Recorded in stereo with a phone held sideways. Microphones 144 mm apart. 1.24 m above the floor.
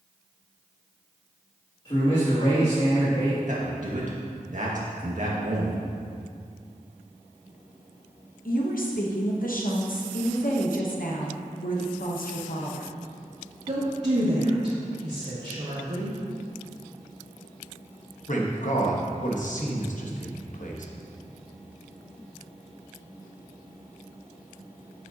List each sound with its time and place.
1.9 s a man speaking: 40° left (ahead or behind), 2.5 m
3.5 s a man speaking: 65° right (ahead or behind), 1.8 m
8.4 s a woman speaking: 80° left, 0.9 m
13.7 s a woman speaking: 55° right (ahead or behind), 2.5 m
18.3 s a man speaking: 65° left (ahead or behind), 1.3 m